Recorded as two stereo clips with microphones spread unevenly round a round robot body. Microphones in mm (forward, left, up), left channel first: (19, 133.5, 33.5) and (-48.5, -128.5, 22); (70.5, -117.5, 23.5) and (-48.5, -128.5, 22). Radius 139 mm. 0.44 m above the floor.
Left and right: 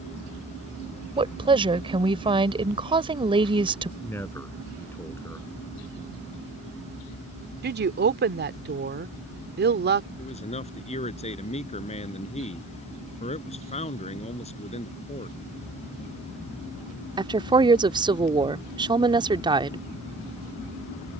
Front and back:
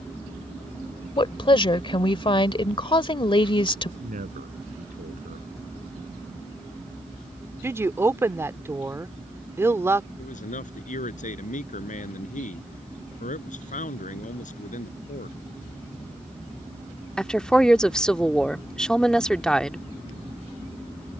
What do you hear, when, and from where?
1.2 s a woman speaking: 35° right
4.0 s a man speaking: 155° left
7.6 s a woman speaking: 120° right
10.2 s a man speaking: 10° left
17.2 s a woman speaking: 70° right